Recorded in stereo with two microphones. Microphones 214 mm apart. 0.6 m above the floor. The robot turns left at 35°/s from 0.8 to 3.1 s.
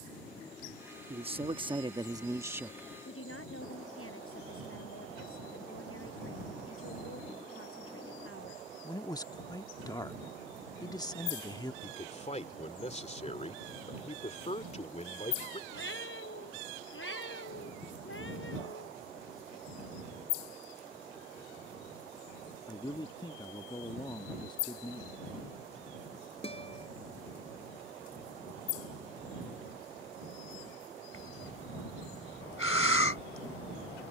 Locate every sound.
1.1 s a man speaking: 30° right (ahead or behind); by 2.9 s 5° right (ahead or behind)
3.0 s a woman speaking: 80° left
8.8 s a man speaking: 20° left (ahead or behind)
11.8 s a man speaking: 30° left (ahead or behind)
15.7 s a cat meowing: 70° left (ahead or behind)
22.7 s a man speaking: 20° left (ahead or behind)
26.4 s a guitar: 25° left (ahead or behind)
31.1 s breathing: 90° left